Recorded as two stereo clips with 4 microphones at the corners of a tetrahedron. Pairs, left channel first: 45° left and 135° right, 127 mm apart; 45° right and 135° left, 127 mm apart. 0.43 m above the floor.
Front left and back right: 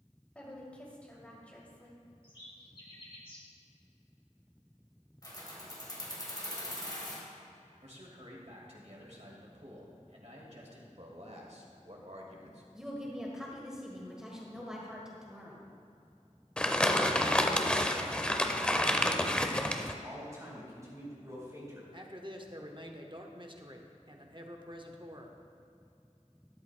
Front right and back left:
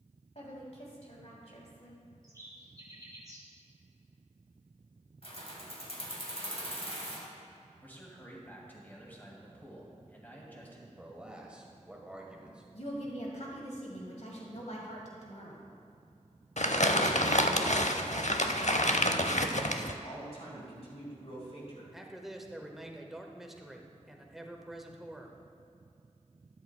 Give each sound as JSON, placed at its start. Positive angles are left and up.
{"t": 0.3, "sound": "a woman speaking", "azimuth_deg": -35, "distance_m": 3.0}
{"t": 2.2, "sound": "a bird", "azimuth_deg": 80, "distance_m": 1.9}
{"t": 5.2, "sound": "keys jangling", "azimuth_deg": -10, "distance_m": 1.8}
{"t": 7.8, "sound": "a man speaking", "azimuth_deg": -120, "distance_m": 2.0}
{"t": 11.0, "sound": "a man speaking", "azimuth_deg": -145, "distance_m": 1.6}
{"t": 12.7, "sound": "a woman speaking", "azimuth_deg": -50, "distance_m": 1.6}
{"t": 16.6, "sound": "crumpling", "azimuth_deg": -35, "distance_m": 0.6}
{"t": 20.0, "sound": "a man speaking", "azimuth_deg": -75, "distance_m": 3.5}
{"t": 21.9, "sound": "a man speaking", "azimuth_deg": -140, "distance_m": 0.9}